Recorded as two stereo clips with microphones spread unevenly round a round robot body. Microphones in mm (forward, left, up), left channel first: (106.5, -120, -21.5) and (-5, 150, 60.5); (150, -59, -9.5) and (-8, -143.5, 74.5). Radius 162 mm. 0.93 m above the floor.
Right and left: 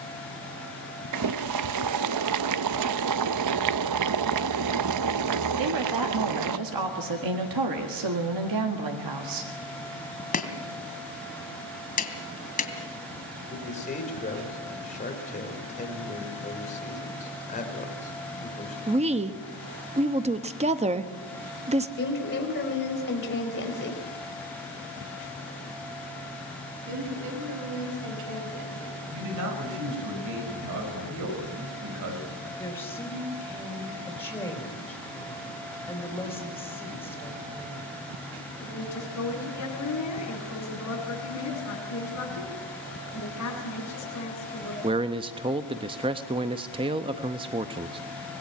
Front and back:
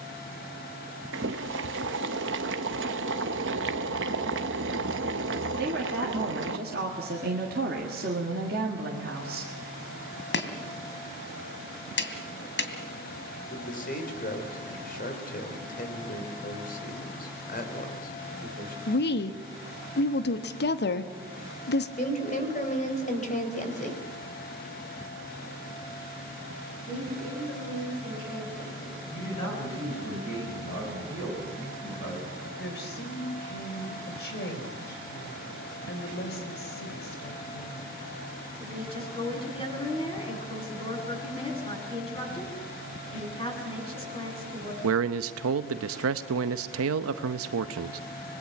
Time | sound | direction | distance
1.1 | boiling | 155° left | 0.6 m
5.6 | a woman speaking | 145° left | 1.7 m
10.3 | chopping | straight ahead | 2.5 m
13.5 | a man speaking | 5° right | 4.5 m
18.9 | a woman speaking | 40° left | 1.0 m
22.0 | a woman speaking | 15° right | 5 m
26.9 | a woman speaking | 85° left | 5 m
29.1 | a man speaking | 85° left | 6.5 m
32.6 | a woman speaking | 10° left | 4.5 m
38.6 | a woman speaking | 35° right | 8 m
44.8 | a man speaking | 170° right | 0.7 m